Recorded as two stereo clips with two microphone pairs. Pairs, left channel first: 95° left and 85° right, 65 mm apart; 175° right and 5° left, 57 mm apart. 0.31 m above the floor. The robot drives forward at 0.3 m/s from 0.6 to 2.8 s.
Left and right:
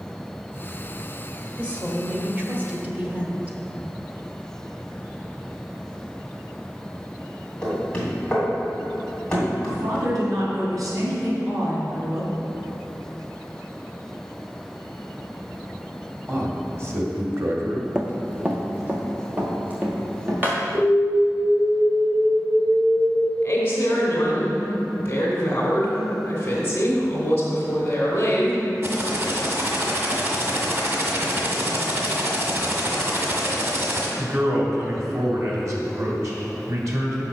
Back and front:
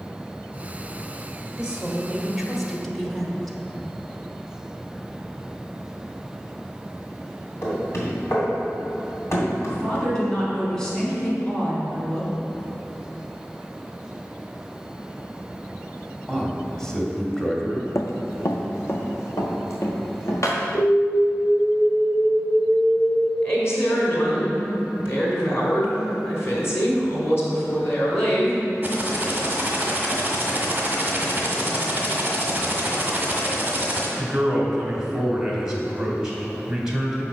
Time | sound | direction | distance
1.6 | a woman speaking | 45° right | 1.0 m
7.6 | knocking | 170° left | 2.5 m
9.6 | a woman speaking | 100° right | 2.5 m
16.3 | a man speaking | 100° right | 1.2 m
17.9 | running footsteps | 155° right | 0.8 m
20.8 | an alarm | 145° right | 1.6 m
23.4 | a woman speaking | 150° left | 2.5 m
28.8 | typing on a keyboard | 50° right | 1.6 m
34.2 | a man speaking | 75° right | 2.0 m